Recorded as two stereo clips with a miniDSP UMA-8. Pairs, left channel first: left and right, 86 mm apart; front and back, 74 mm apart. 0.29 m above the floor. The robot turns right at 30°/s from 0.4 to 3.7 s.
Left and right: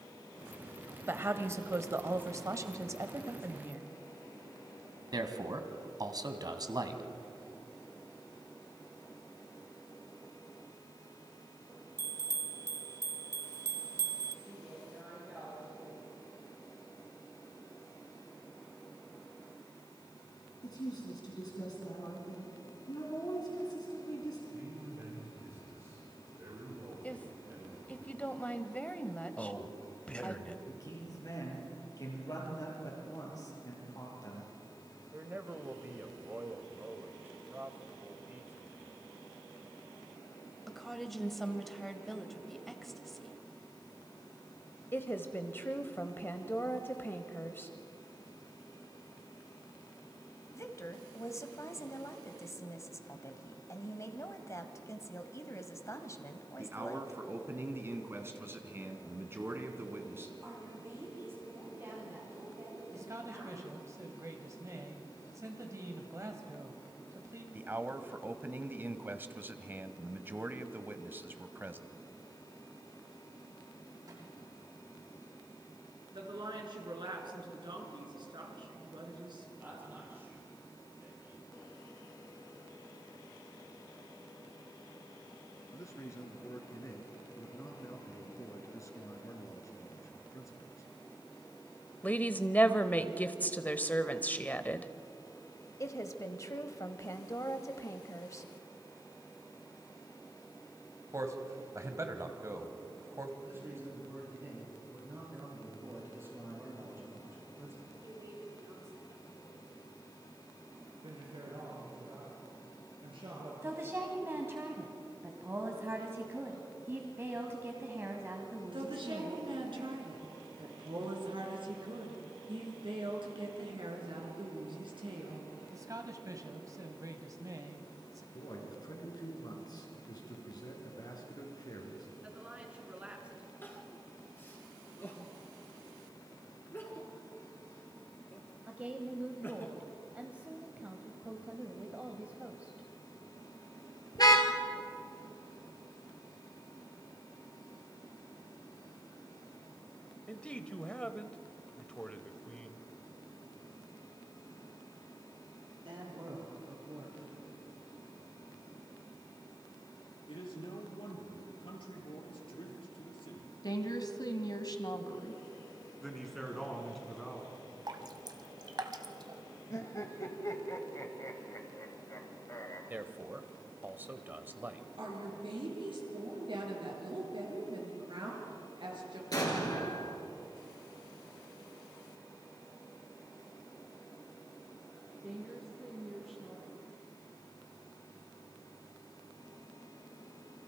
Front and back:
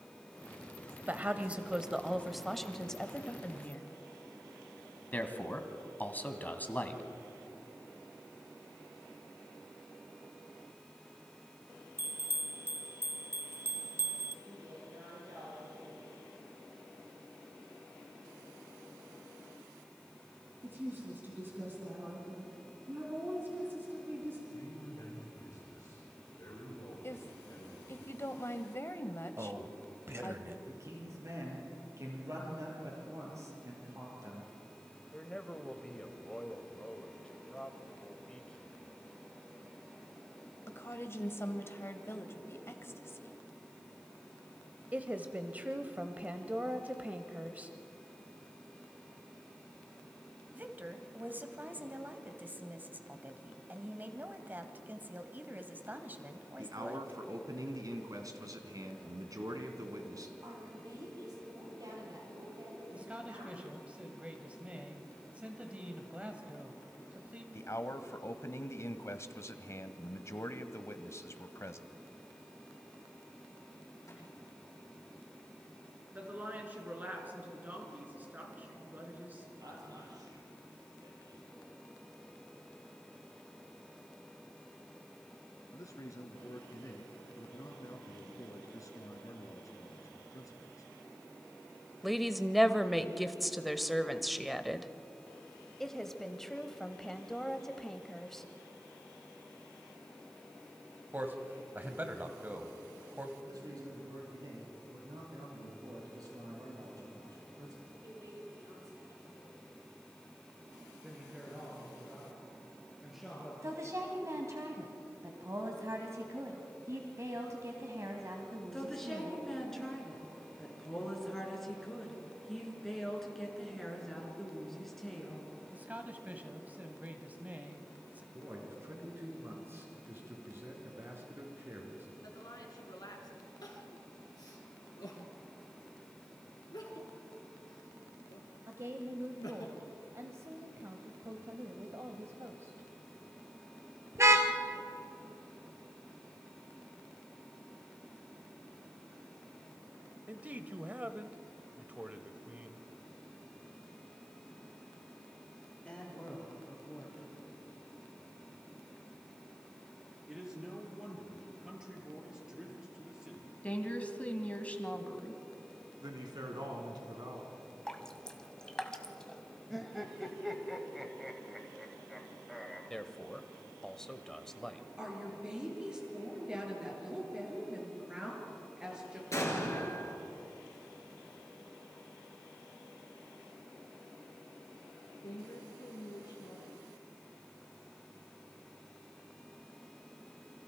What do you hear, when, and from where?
1.1 s a woman speaking: 130° right, 1.2 m; by 3.9 s 50° right, 1.2 m
5.1 s a man speaking: 60° right, 1.8 m
12.0 s a bell: 130° right, 1.0 m
14.4 s a woman speaking: 155° right, 7 m
20.6 s a woman speaking: 125° left, 3.5 m
24.5 s a man speaking: 35° right, 7.5 m
27.0 s a woman speaking: 30° left, 1.1 m
29.4 s a man speaking: 160° left, 1.8 m
30.7 s a man speaking: 135° left, 6.5 m
35.1 s a man speaking: 60° right, 1.4 m
40.7 s a woman speaking: 5° left, 1.6 m
44.9 s a woman speaking: 130° left, 1.0 m
50.5 s a woman speaking: 125° left, 1.6 m
56.6 s a man speaking: 150° right, 2.5 m
60.4 s a woman speaking: 150° right, 9.5 m
62.9 s a man speaking: 115° right, 1.9 m
67.5 s a man speaking: 30° right, 1.3 m
74.0 s a microwave: 45° right, 10 m
76.2 s a woman speaking: 115° right, 4 m
79.6 s a man speaking: 155° right, 9.5 m
85.7 s a man speaking: 40° left, 3.5 m
92.0 s a woman speaking: 95° left, 0.9 m
95.8 s a woman speaking: 80° left, 1.2 m
101.1 s a man speaking: 125° right, 1.9 m
103.4 s a man speaking: 150° right, 8.5 m
108.0 s a woman speaking: 140° right, 8.5 m
111.0 s a man speaking: 95° right, 4.5 m
113.6 s a woman speaking: 145° right, 2.0 m
118.7 s a woman speaking: 85° right, 4.5 m
125.7 s a man speaking: 120° right, 1.3 m
128.3 s a man speaking: 125° left, 4.5 m
132.2 s a woman speaking: 15° right, 4 m
133.6 s crying: 30° left, 3.5 m
138.7 s a woman speaking: 155° right, 1.3 m
144.2 s a car horn: 130° left, 2 m
150.3 s a man speaking: 150° left, 0.9 m
155.8 s a man speaking: 75° right, 7 m
160.3 s a man speaking: 100° left, 5.5 m
163.6 s a woman speaking: 70° left, 2.0 m
166.0 s a man speaking: straight behind, 3.5 m
167.9 s dripping: 75° right, 1.6 m
169.7 s laughter: 90° left, 1.4 m
172.9 s a man speaking: 70° right, 1.3 m
175.0 s a woman speaking: 100° right, 5.5 m
179.3 s an explosion: 50° left, 3.5 m
185.2 s a woman speaking: 20° right, 3.5 m